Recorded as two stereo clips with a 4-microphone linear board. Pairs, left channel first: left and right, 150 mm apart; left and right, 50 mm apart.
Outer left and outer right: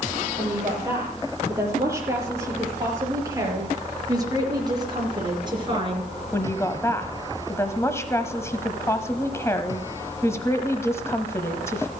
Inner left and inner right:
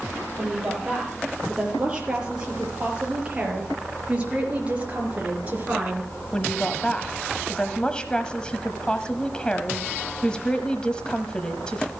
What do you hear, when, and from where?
0.4 s a woman speaking: 15° right (ahead or behind), 6 m; by 6.1 s 35° right (ahead or behind), 3.5 m
6.3 s a woman speaking: 20° left (ahead or behind), 1.0 m